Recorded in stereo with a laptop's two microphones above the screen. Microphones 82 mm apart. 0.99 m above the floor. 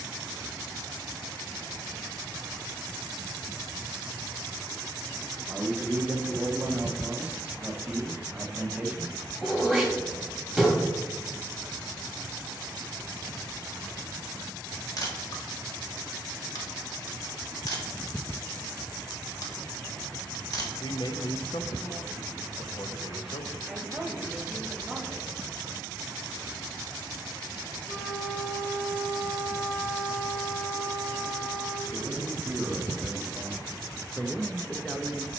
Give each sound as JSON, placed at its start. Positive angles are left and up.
{"t": 5.5, "sound": "a man speaking", "side_deg": -20, "distance_m": 0.7}
{"t": 9.4, "sound": "throat clearing", "side_deg": 0, "distance_m": 2.5}
{"t": 15.0, "sound": "a camera shutter", "side_deg": 50, "distance_m": 1.3}
{"t": 20.8, "sound": "a man speaking", "side_deg": 70, "distance_m": 0.7}
{"t": 23.7, "sound": "a woman speaking", "side_deg": -5, "distance_m": 1.9}
{"t": 27.9, "sound": "a flute", "side_deg": 20, "distance_m": 1.2}
{"t": 31.9, "sound": "a man speaking", "side_deg": -20, "distance_m": 1.6}
{"t": 34.1, "sound": "a man speaking", "side_deg": 0, "distance_m": 0.5}